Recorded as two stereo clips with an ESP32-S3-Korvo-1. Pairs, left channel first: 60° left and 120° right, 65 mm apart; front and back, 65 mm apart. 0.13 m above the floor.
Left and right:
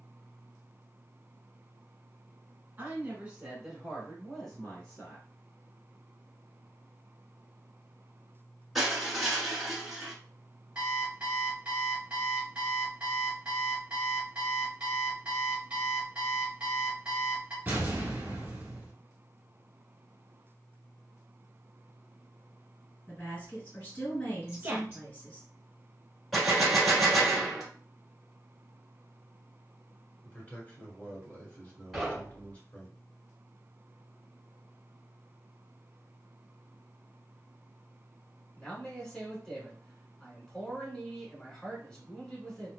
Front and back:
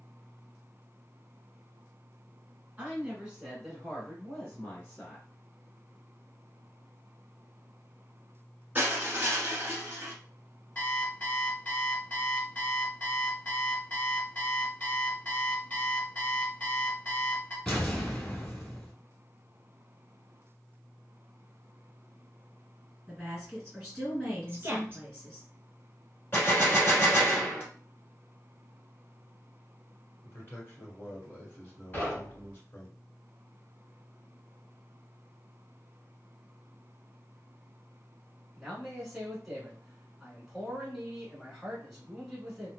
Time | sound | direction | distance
2.8 | a woman speaking | 135° right | 1.4 m
8.8 | crushing | 155° left | 1.4 m
10.8 | an alarm clock | 55° right | 1.3 m
17.6 | an explosion | 70° right | 1.4 m
23.1 | a woman speaking | 75° left | 1.9 m
24.5 | a woman speaking | 160° right | 1.2 m
26.3 | a gunshot | 30° right | 1.4 m
30.2 | a man speaking | 15° left | 1.6 m
31.9 | knocking | 30° right | 1.7 m
38.6 | a man speaking | 105° left | 1.1 m